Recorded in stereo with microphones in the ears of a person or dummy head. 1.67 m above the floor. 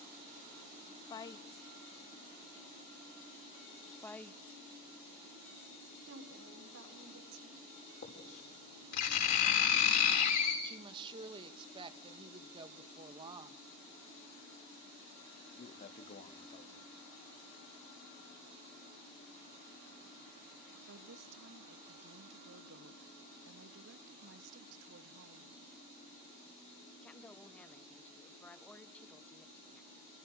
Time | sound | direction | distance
1.1 | a woman speaking | 25° left (ahead or behind) | 1.0 m
4.0 | a woman speaking | 10° left (ahead or behind) | 1.0 m
6.1 | a woman speaking | 90° right | 5.5 m
8.0 | writing | 55° left (ahead or behind) | 6.5 m
10.6 | a woman speaking | 30° right (ahead or behind) | 1.7 m
15.5 | a man speaking | 40° left (ahead or behind) | 2.5 m
20.9 | a woman speaking | 70° right (ahead or behind) | 1.9 m
27.0 | a woman speaking | 10° left (ahead or behind) | 2.5 m